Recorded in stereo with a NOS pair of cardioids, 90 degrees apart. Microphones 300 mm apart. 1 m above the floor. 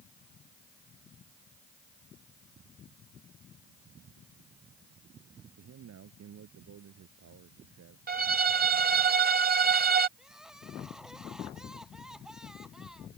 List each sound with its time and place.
5.6 s a man speaking: 60° right
8.1 s a violin: 30° right
10.2 s crying: straight ahead